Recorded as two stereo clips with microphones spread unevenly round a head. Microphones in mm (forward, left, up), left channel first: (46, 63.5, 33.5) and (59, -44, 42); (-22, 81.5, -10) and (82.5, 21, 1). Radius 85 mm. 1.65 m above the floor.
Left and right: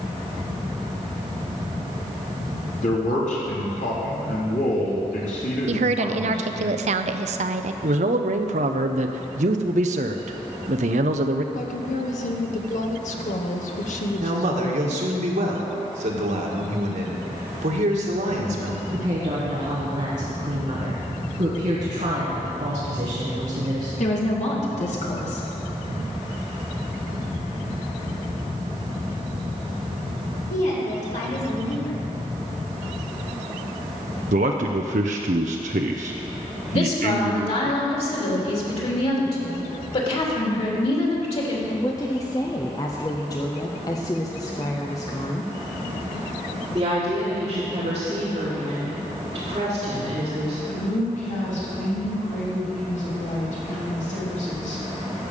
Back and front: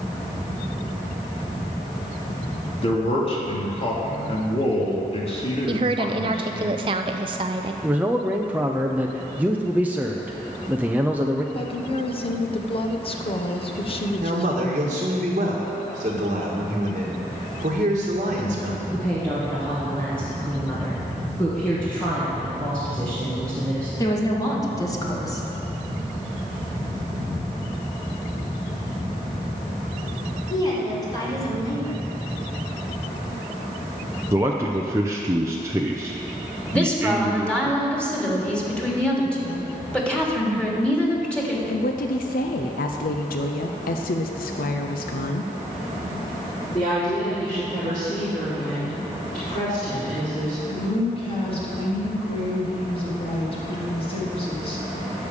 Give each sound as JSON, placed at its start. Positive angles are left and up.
{"t": 2.8, "sound": "a man speaking", "azimuth_deg": 110, "distance_m": 3.0}
{"t": 5.7, "sound": "a woman speaking", "azimuth_deg": -80, "distance_m": 0.5}
{"t": 7.8, "sound": "a man speaking", "azimuth_deg": -115, "distance_m": 0.6}
{"t": 11.5, "sound": "a woman speaking", "azimuth_deg": 105, "distance_m": 1.2}
{"t": 14.2, "sound": "a man speaking", "azimuth_deg": -80, "distance_m": 1.9}
{"t": 18.9, "sound": "a woman speaking", "azimuth_deg": -125, "distance_m": 1.6}
{"t": 24.0, "sound": "a woman speaking", "azimuth_deg": 90, "distance_m": 2.5}
{"t": 30.5, "sound": "a woman speaking", "azimuth_deg": 90, "distance_m": 4.5}
{"t": 34.3, "sound": "a man speaking", "azimuth_deg": -100, "distance_m": 0.5}
{"t": 36.7, "sound": "a woman speaking", "azimuth_deg": 65, "distance_m": 3.0}
{"t": 41.7, "sound": "a woman speaking", "azimuth_deg": 165, "distance_m": 0.6}
{"t": 46.7, "sound": "a woman speaking", "azimuth_deg": -145, "distance_m": 4.5}
{"t": 50.7, "sound": "a woman speaking", "azimuth_deg": 110, "distance_m": 3.5}